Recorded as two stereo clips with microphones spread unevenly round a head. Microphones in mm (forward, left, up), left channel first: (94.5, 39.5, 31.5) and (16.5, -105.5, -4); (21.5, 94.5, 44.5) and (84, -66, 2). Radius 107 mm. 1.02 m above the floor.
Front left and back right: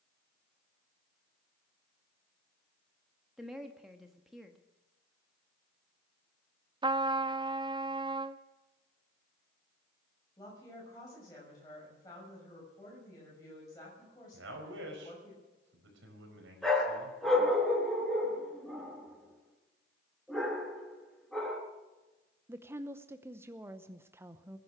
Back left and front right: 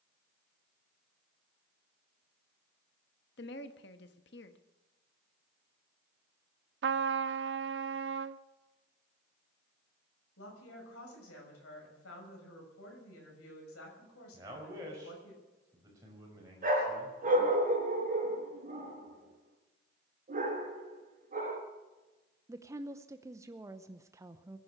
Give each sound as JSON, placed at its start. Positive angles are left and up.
{"t": 3.4, "sound": "a woman speaking", "azimuth_deg": 155, "distance_m": 1.1}
{"t": 6.8, "sound": "a trumpet", "azimuth_deg": -50, "distance_m": 0.7}
{"t": 10.4, "sound": "a woman speaking", "azimuth_deg": 135, "distance_m": 6.0}
{"t": 14.3, "sound": "a man speaking", "azimuth_deg": -145, "distance_m": 4.5}
{"t": 16.6, "sound": "a dog barking", "azimuth_deg": -25, "distance_m": 4.5}
{"t": 22.5, "sound": "a woman speaking", "azimuth_deg": -85, "distance_m": 0.8}